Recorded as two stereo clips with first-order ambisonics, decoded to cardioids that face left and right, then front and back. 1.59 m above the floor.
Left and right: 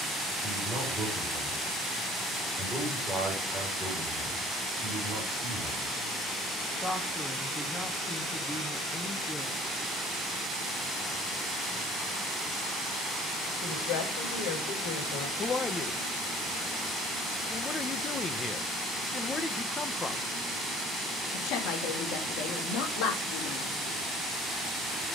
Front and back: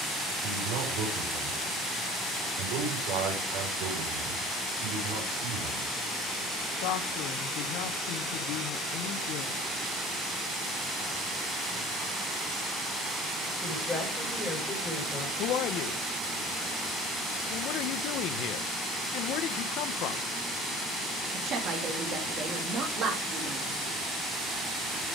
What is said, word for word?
He did not look at them, and though his eyes passed over them, he did not see them. Doctoring did not seem to do him any good. Who are you? And what are you doing here? And where did you come from? The check I gave you yesterday was not last week.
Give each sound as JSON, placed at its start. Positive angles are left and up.
{"t": 0.4, "sound": "a man speaking", "azimuth_deg": 180, "distance_m": 5.5}
{"t": 6.8, "sound": "a woman speaking", "azimuth_deg": 10, "distance_m": 1.3}
{"t": 13.6, "sound": "a woman speaking", "azimuth_deg": 75, "distance_m": 7.0}
{"t": 15.4, "sound": "a man speaking", "azimuth_deg": 25, "distance_m": 0.9}
{"t": 21.3, "sound": "a woman speaking", "azimuth_deg": 120, "distance_m": 2.5}